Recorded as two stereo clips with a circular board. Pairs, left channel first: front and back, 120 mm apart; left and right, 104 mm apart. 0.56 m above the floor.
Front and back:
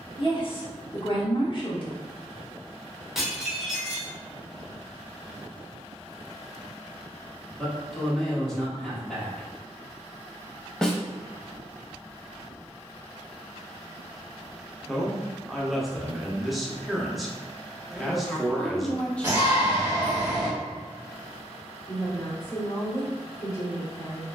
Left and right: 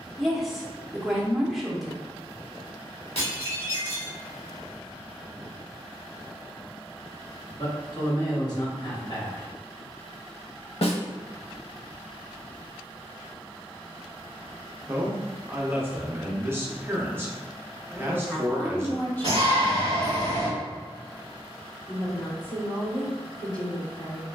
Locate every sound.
0.2 s a woman speaking: straight ahead, 0.8 m
3.1 s dishes clattering: 95° left, 1.1 m
7.6 s a man speaking: 85° left, 1.0 m
10.8 s a snare drum: 85° left, 0.6 m
14.9 s a man speaking: 95° right, 0.6 m
17.9 s a woman speaking: 60° left, 0.6 m
19.2 s a shout: 115° left, 2.0 m
21.9 s a woman speaking: 45° left, 1.9 m